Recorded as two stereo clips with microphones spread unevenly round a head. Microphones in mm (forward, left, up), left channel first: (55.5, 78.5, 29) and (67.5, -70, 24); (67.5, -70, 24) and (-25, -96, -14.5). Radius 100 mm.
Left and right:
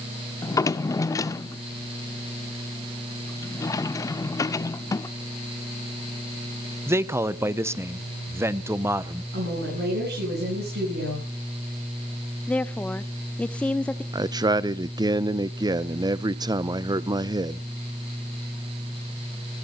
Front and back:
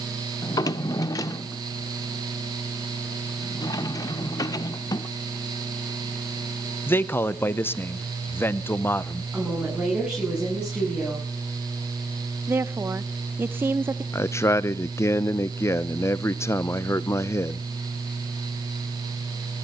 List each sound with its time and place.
0.4 s a drawer: 30° left, 0.8 m
6.9 s a man speaking: 80° right, 0.8 m
9.3 s a woman speaking: 85° right, 9.5 m
12.5 s a woman speaking: 175° left, 0.8 m
14.1 s a man speaking: 65° right, 0.5 m